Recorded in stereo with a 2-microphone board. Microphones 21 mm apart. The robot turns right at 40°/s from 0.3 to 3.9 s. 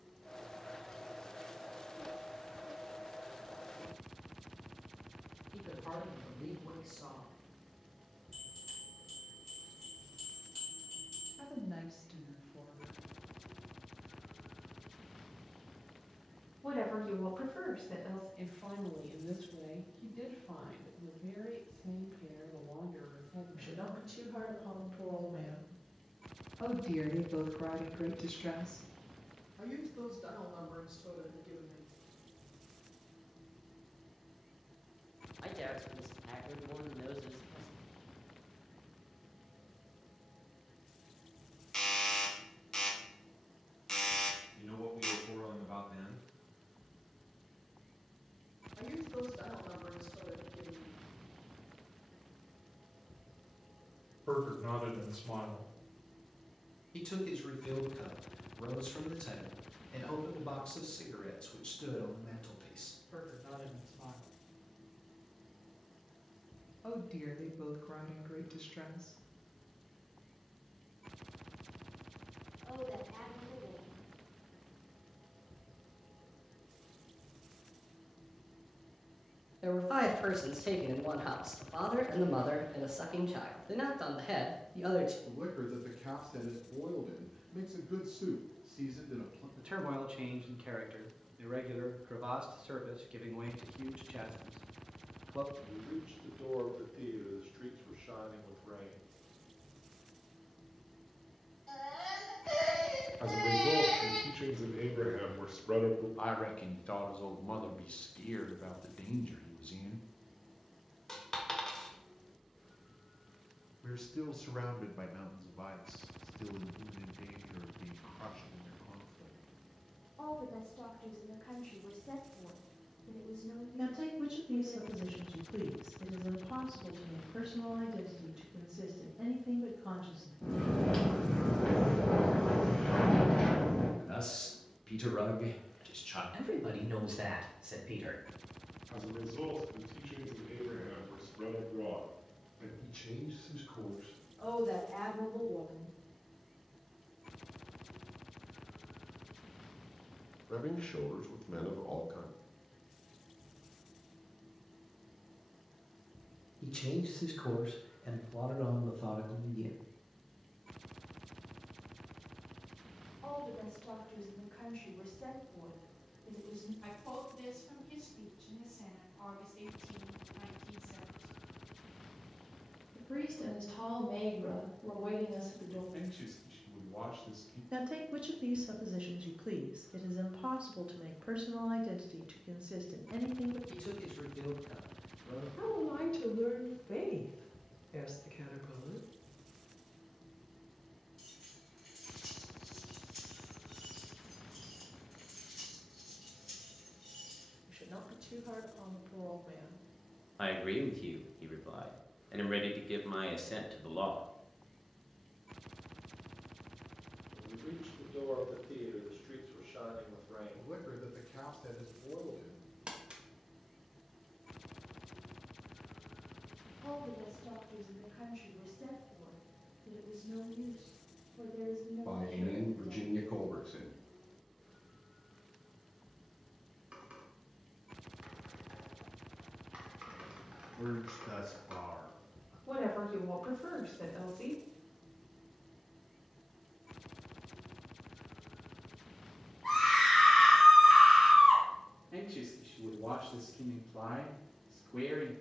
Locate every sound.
5.5 s a woman speaking: centre (ahead or behind), 1.8 m
8.3 s a bell: 20° left (ahead or behind), 1.7 m
11.4 s a woman speaking: 5° left (ahead or behind), 0.8 m
16.6 s a woman speaking: 35° left (ahead or behind), 1.0 m
18.4 s a woman speaking: 30° left (ahead or behind), 1.7 m
23.5 s a woman speaking: 10° left (ahead or behind), 0.8 m
26.6 s a woman speaking: 30° left (ahead or behind), 0.8 m
29.6 s a woman speaking: 40° right (ahead or behind), 0.8 m
35.4 s a man speaking: centre (ahead or behind), 0.6 m
41.7 s a doorbell: 25° left (ahead or behind), 0.6 m
44.6 s a man speaking: 10° left (ahead or behind), 1.4 m
48.8 s a woman speaking: 25° right (ahead or behind), 1.4 m
54.3 s a man speaking: centre (ahead or behind), 1.6 m
56.9 s a man speaking: 50° left (ahead or behind), 0.9 m
63.1 s a man speaking: 5° left (ahead or behind), 1.5 m
66.8 s a woman speaking: 35° left (ahead or behind), 0.7 m
72.6 s a woman speaking: 50° right (ahead or behind), 0.8 m
79.6 s a man speaking: 25° right (ahead or behind), 0.7 m
85.3 s a man speaking: 35° right (ahead or behind), 0.8 m
89.6 s a man speaking: 55° right (ahead or behind), 0.5 m
95.5 s a man speaking: 45° right (ahead or behind), 0.9 m
101.7 s a baby crying: 25° left (ahead or behind), 2 m
103.2 s a man speaking: 30° right (ahead or behind), 0.6 m
106.2 s a man speaking: 75° left (ahead or behind), 0.6 m
111.1 s a dropped coin: 30° left (ahead or behind), 0.6 m
113.8 s a man speaking: 15° left (ahead or behind), 0.6 m
120.2 s a woman speaking: 75° left (ahead or behind), 0.5 m
123.8 s a woman speaking: 30° right (ahead or behind), 0.9 m
130.4 s snoring: 60° left (ahead or behind), 1.5 m
134.0 s a man speaking: 35° left (ahead or behind), 0.8 m
136.3 s a man speaking: 60° right (ahead or behind), 0.8 m
138.9 s a man speaking: 50° right (ahead or behind), 1.6 m
142.8 s a man speaking: 65° left (ahead or behind), 1.5 m
144.4 s a woman speaking: 40° left (ahead or behind), 1.4 m
150.5 s a man speaking: 45° left (ahead or behind), 0.6 m
156.6 s a man speaking: 40° left (ahead or behind), 0.9 m
163.2 s a woman speaking: 60° left (ahead or behind), 1.4 m
166.8 s a woman speaking: 5° left (ahead or behind), 2 m
172.9 s a woman speaking: 80° left, 1.0 m
175.9 s a man speaking: 5° left (ahead or behind), 0.9 m
177.7 s a woman speaking: 65° right (ahead or behind), 0.6 m
183.7 s a man speaking: 65° left (ahead or behind), 1.0 m
185.6 s a woman speaking: 45° left (ahead or behind), 0.8 m
191.2 s keys jangling: 10° left (ahead or behind), 1.7 m
197.7 s a woman speaking: 40° right (ahead or behind), 0.6 m
200.4 s a man speaking: 15° left (ahead or behind), 0.6 m
207.3 s a man speaking: 10° right (ahead or behind), 1.9 m
210.6 s a man speaking: 55° left (ahead or behind), 1.0 m
212.9 s crumpling: 55° right (ahead or behind), 0.5 m
216.8 s a woman speaking: 20° left (ahead or behind), 1.7 m
222.1 s a man speaking: 30° left (ahead or behind), 0.7 m
226.9 s typing on a keyboard: 75° right (ahead or behind), 0.8 m
230.8 s a man speaking: 10° left (ahead or behind), 1.5 m
232.7 s a woman speaking: 30° left (ahead or behind), 1.4 m
239.6 s a scream: 15° left (ahead or behind), 1.9 m
242.1 s a man speaking: 30° left (ahead or behind), 1.8 m